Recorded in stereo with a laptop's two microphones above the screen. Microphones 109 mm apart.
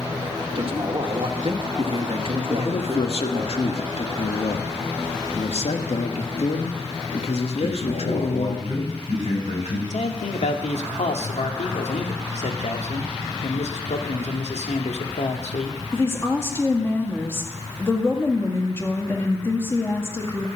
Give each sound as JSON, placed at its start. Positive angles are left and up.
{"t": 0.6, "sound": "a man speaking", "side_deg": -50, "distance_m": 1.6}
{"t": 2.5, "sound": "a man speaking", "side_deg": 60, "distance_m": 1.6}
{"t": 7.6, "sound": "a man speaking", "side_deg": 75, "distance_m": 7.5}
{"t": 9.9, "sound": "a man speaking", "side_deg": 80, "distance_m": 1.9}
{"t": 15.9, "sound": "a woman speaking", "side_deg": 20, "distance_m": 1.7}